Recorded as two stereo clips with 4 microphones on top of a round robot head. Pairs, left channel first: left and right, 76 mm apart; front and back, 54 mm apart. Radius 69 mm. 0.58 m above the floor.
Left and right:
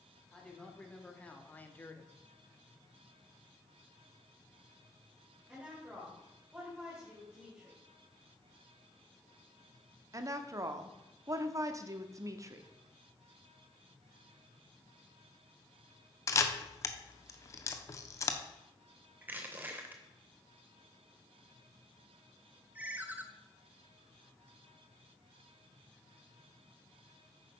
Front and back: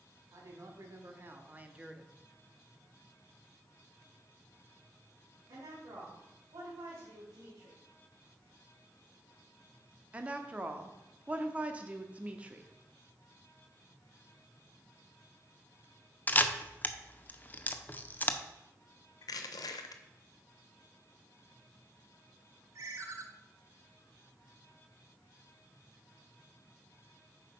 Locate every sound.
0.3 s a man speaking: 170° left, 2 m; by 2.1 s 90° left, 1.0 m
5.5 s a woman speaking: 165° right, 3 m
10.1 s a woman speaking: 120° right, 0.9 m
16.3 s a camera shutter: 50° left, 0.9 m
19.2 s crushing: 20° right, 0.7 m
22.8 s a ringtone: 155° right, 0.9 m